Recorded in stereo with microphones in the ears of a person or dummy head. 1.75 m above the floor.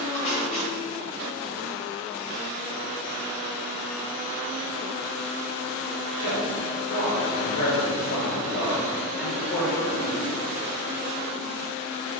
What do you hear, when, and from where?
0.1 s tape being pulled: 45° left (ahead or behind), 1.4 m
6.2 s a man speaking: 90° left, 2 m